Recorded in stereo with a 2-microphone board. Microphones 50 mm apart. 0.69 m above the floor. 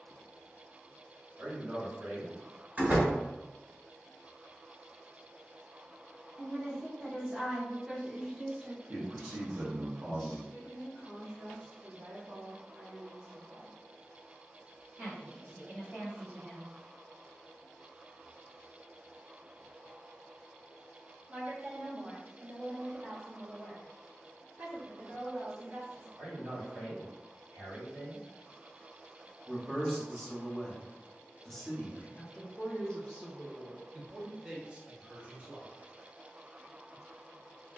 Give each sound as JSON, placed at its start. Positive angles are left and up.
{"t": 1.4, "sound": "a man speaking", "side_deg": -50, "distance_m": 1.5}
{"t": 2.8, "sound": "a door slam", "side_deg": -35, "distance_m": 1.5}
{"t": 6.4, "sound": "a woman speaking", "side_deg": -10, "distance_m": 0.8}
{"t": 8.9, "sound": "a man speaking", "side_deg": -35, "distance_m": 0.9}
{"t": 10.5, "sound": "a woman speaking", "side_deg": -55, "distance_m": 1.2}
{"t": 15.0, "sound": "a woman speaking", "side_deg": -30, "distance_m": 1.8}
{"t": 21.3, "sound": "a woman speaking", "side_deg": -35, "distance_m": 1.0}
{"t": 26.2, "sound": "a man speaking", "side_deg": -50, "distance_m": 1.8}
{"t": 29.5, "sound": "a man speaking", "side_deg": 10, "distance_m": 0.7}
{"t": 32.2, "sound": "a woman speaking", "side_deg": 15, "distance_m": 0.6}
{"t": 33.9, "sound": "a man speaking", "side_deg": -20, "distance_m": 0.7}